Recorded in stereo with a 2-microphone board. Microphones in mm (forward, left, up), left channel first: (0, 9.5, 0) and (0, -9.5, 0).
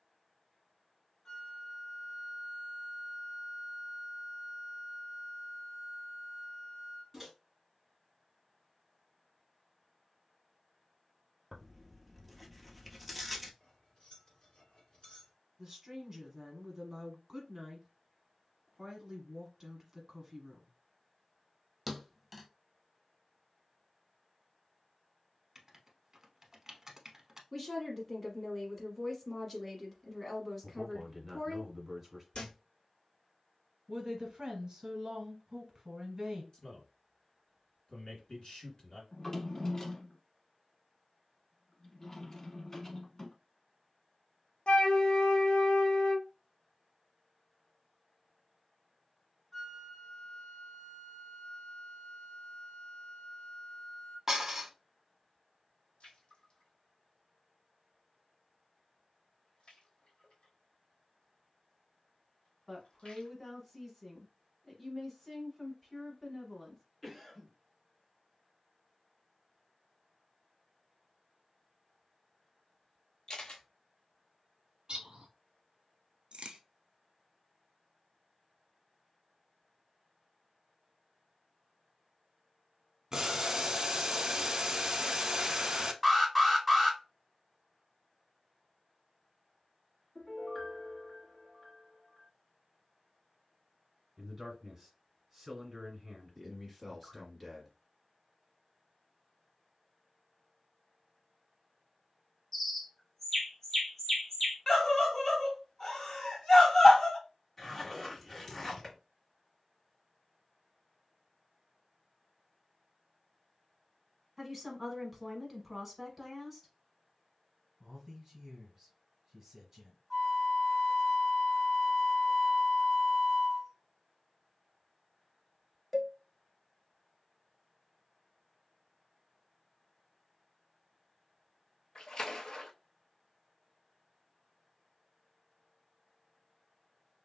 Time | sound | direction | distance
1.2 | a flute | 30° left (ahead or behind) | 0.6 m
7.1 | a microwave | 5° right (ahead or behind) | 1.4 m
11.5 | tearing paper | centre (ahead or behind) | 0.7 m
13.6 | cutlery clinking | 55° left (ahead or behind) | 1.4 m
15.6 | a woman speaking | 25° right (ahead or behind) | 1.2 m
21.9 | a thud | centre (ahead or behind) | 0.7 m
25.6 | writing | 20° right (ahead or behind) | 0.5 m
27.5 | a woman speaking | 15° left (ahead or behind) | 1.1 m
30.6 | a man speaking | 5° right (ahead or behind) | 1.5 m
32.3 | a thud | 75° left (ahead or behind) | 1.3 m
33.9 | a woman speaking | 35° right (ahead or behind) | 1.3 m
36.5 | a man speaking | 50° left (ahead or behind) | 1.8 m
39.1 | a drawer | 30° left (ahead or behind) | 0.7 m
44.7 | a flute | 85° left | 0.5 m
49.5 | a flute | 20° left (ahead or behind) | 1.9 m
54.3 | dishes clattering | 20° right (ahead or behind) | 0.7 m
56.0 | a splash | 80° left | 1.3 m
62.7 | a woman speaking | 15° left (ahead or behind) | 1.1 m
67.0 | a cough | 15° left (ahead or behind) | 1.4 m
73.3 | a camera shutter | 55° left (ahead or behind) | 0.7 m
74.9 | a bird | 60° right (ahead or behind) | 0.6 m
76.3 | a crack | 65° right (ahead or behind) | 0.5 m
83.1 | boiling | 30° right (ahead or behind) | 0.5 m
86.0 | an alarm | 10° left (ahead or behind) | 2 m
90.2 | a piano | 20° left (ahead or behind) | 1.2 m
94.2 | a man speaking | 5° right (ahead or behind) | 1.9 m
96.3 | a man speaking | 15° left (ahead or behind) | 1.2 m
102.5 | a bird | 25° left (ahead or behind) | 1.2 m
104.7 | a scream | 25° left (ahead or behind) | 1.4 m
107.6 | a zipper | 25° left (ahead or behind) | 1.5 m
114.4 | a woman speaking | centre (ahead or behind) | 1.0 m
117.8 | a man speaking | 25° right (ahead or behind) | 1.6 m
120.1 | a flute | 15° left (ahead or behind) | 1.3 m
125.9 | a cowbell | 5° right (ahead or behind) | 0.6 m
131.9 | a splash | 45° left (ahead or behind) | 0.6 m